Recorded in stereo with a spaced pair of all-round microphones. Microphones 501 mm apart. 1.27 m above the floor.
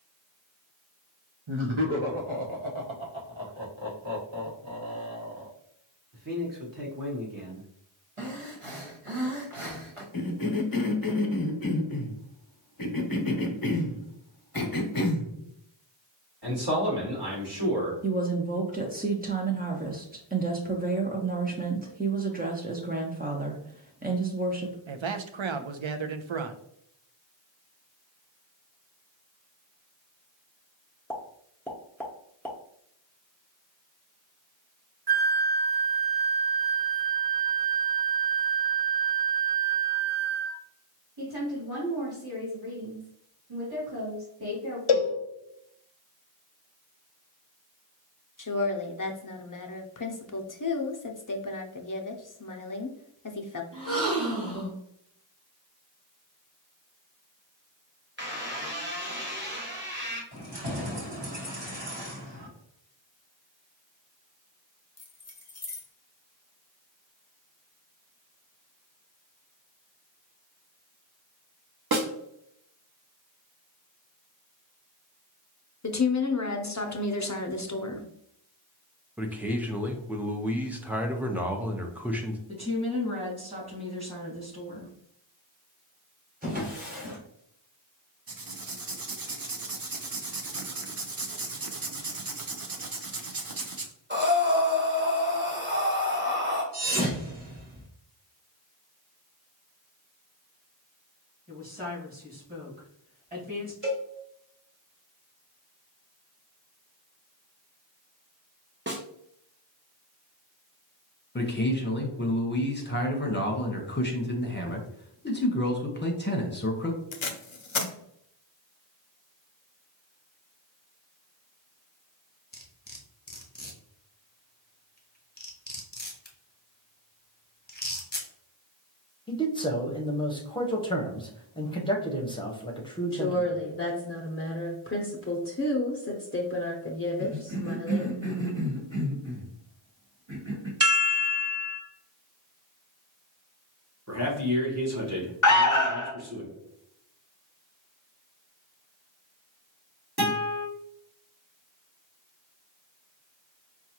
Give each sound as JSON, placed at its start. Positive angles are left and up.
{"t": 1.5, "sound": "laughter", "side_deg": -65, "distance_m": 0.8}
{"t": 6.1, "sound": "a man speaking", "side_deg": -40, "distance_m": 0.8}
{"t": 8.2, "sound": "breathing", "side_deg": -75, "distance_m": 1.3}
{"t": 10.1, "sound": "a cough", "side_deg": 45, "distance_m": 0.7}
{"t": 16.4, "sound": "a man speaking", "side_deg": -50, "distance_m": 2.0}
{"t": 18.0, "sound": "a woman speaking", "side_deg": -20, "distance_m": 0.5}
{"t": 24.9, "sound": "a man speaking", "side_deg": -65, "distance_m": 0.5}
{"t": 31.1, "sound": "a pop", "side_deg": 5, "distance_m": 0.6}
{"t": 35.1, "sound": "a flute", "side_deg": -50, "distance_m": 0.5}
{"t": 41.2, "sound": "a woman speaking", "side_deg": -50, "distance_m": 1.5}
{"t": 44.9, "sound": "a cowbell", "side_deg": 65, "distance_m": 0.6}
{"t": 48.4, "sound": "a woman speaking", "side_deg": 40, "distance_m": 0.5}
{"t": 53.7, "sound": "a gasp", "side_deg": -40, "distance_m": 1.9}
{"t": 58.2, "sound": "a squeak", "side_deg": -20, "distance_m": 1.1}
{"t": 60.3, "sound": "keys jangling", "side_deg": -55, "distance_m": 1.2}
{"t": 65.0, "sound": "keys jangling", "side_deg": 30, "distance_m": 0.7}
{"t": 71.9, "sound": "a snare drum", "side_deg": -45, "distance_m": 0.7}
{"t": 75.8, "sound": "a woman speaking", "side_deg": 35, "distance_m": 0.6}
{"t": 79.2, "sound": "a man speaking", "side_deg": -5, "distance_m": 0.6}
{"t": 82.5, "sound": "a woman speaking", "side_deg": -10, "distance_m": 1.8}
{"t": 86.4, "sound": "a drawer", "side_deg": -15, "distance_m": 1.6}
{"t": 88.3, "sound": "writing", "side_deg": -45, "distance_m": 0.5}
{"t": 94.1, "sound": "breathing", "side_deg": -20, "distance_m": 1.6}
{"t": 96.7, "sound": "a thud", "side_deg": -15, "distance_m": 1.9}
{"t": 101.5, "sound": "a woman speaking", "side_deg": -15, "distance_m": 1.9}
{"t": 103.8, "sound": "a cowbell", "side_deg": -40, "distance_m": 1.1}
{"t": 108.9, "sound": "a snare drum", "side_deg": -25, "distance_m": 0.7}
{"t": 111.3, "sound": "a man speaking", "side_deg": 20, "distance_m": 0.9}
{"t": 117.1, "sound": "tape being pulled", "side_deg": 70, "distance_m": 0.6}
{"t": 122.5, "sound": "cutlery clinking", "side_deg": 20, "distance_m": 0.8}
{"t": 129.3, "sound": "a man speaking", "side_deg": 10, "distance_m": 0.8}
{"t": 133.1, "sound": "a woman speaking", "side_deg": 25, "distance_m": 0.6}
{"t": 137.2, "sound": "a cough", "side_deg": -60, "distance_m": 1.9}
{"t": 140.8, "sound": "a chime", "side_deg": -45, "distance_m": 1.4}
{"t": 144.1, "sound": "a man speaking", "side_deg": -35, "distance_m": 1.3}
{"t": 145.4, "sound": "an alarm", "side_deg": 40, "distance_m": 0.5}
{"t": 150.2, "sound": "a guitar", "side_deg": -50, "distance_m": 2.0}